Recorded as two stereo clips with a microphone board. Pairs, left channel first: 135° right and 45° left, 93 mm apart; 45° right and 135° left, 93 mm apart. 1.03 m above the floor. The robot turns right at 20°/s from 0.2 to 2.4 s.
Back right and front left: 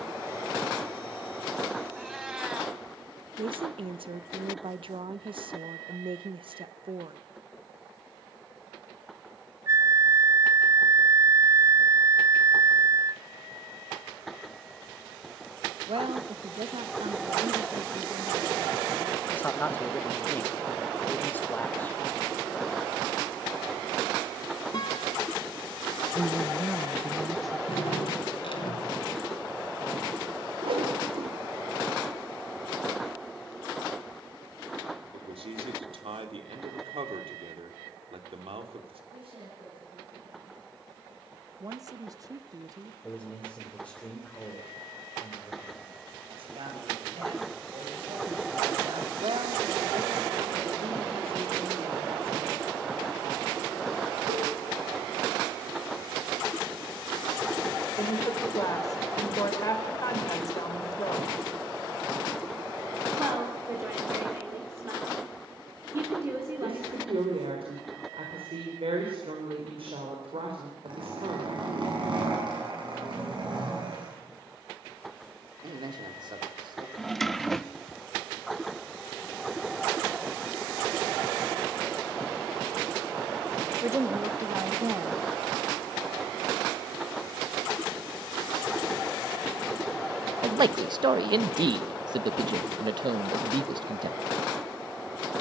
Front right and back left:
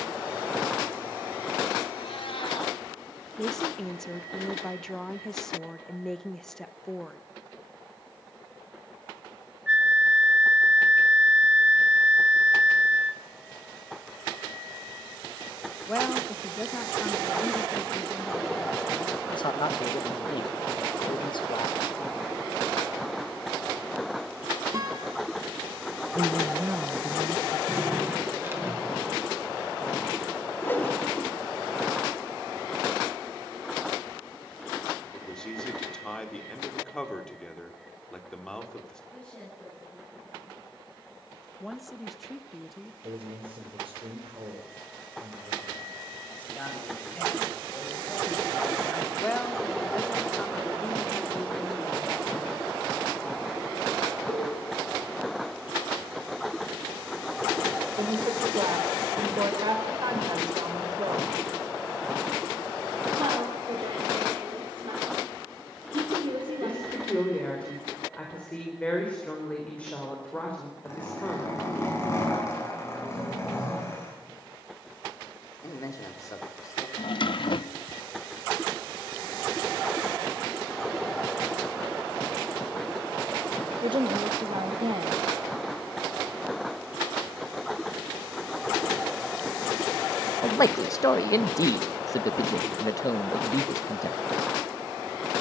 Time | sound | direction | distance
1.9 | a cat meowing | 45° right | 1.8 m
3.4 | a woman speaking | 40° left | 0.7 m
9.7 | a flute | 65° left | 0.7 m
15.9 | a woman speaking | 40° left | 0.9 m
19.3 | a man speaking | 70° right | 1.4 m
24.7 | a guitar | 175° right | 2.5 m
26.1 | a woman speaking | 140° left | 0.6 m
27.7 | dripping | 160° right | 3.5 m
30.6 | a whoosh | 25° left | 1.9 m
35.1 | a man speaking | 40° left | 2.5 m
39.1 | a woman speaking | 30° left | 8.5 m
41.6 | a woman speaking | 45° left | 0.9 m
43.0 | a man speaking | 150° left | 3 m
46.3 | a man speaking | 30° left | 7.5 m
49.2 | a woman speaking | 30° left | 2.5 m
54.3 | a cowbell | 30° left | 6.5 m
58.0 | a woman speaking | 175° left | 3.5 m
63.2 | a woman speaking | 105° left | 3.5 m
66.6 | a woman speaking | 35° left | 4 m
70.8 | a zipper | 15° left | 9.5 m
75.6 | a man speaking | 10° left | 2.5 m
77.0 | a drawer | 45° right | 0.5 m
83.8 | a woman speaking | 105° left | 1.1 m
90.4 | a man speaking | 10° left | 0.7 m